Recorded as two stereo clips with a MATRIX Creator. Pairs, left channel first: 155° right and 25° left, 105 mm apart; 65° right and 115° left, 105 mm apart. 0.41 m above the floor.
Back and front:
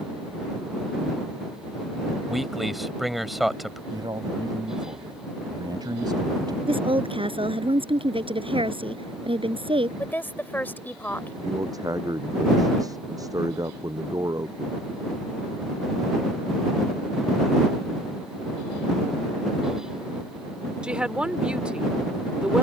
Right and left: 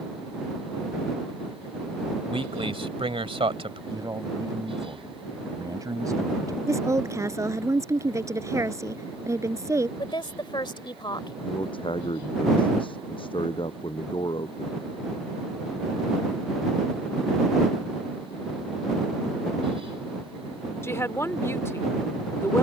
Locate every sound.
2.3 s a man speaking: 110° left
3.9 s a man speaking: 60° left
6.7 s a woman speaking: 50° left
10.0 s a woman speaking: 90° right
11.4 s a man speaking: 30° right
20.8 s a woman speaking: 45° right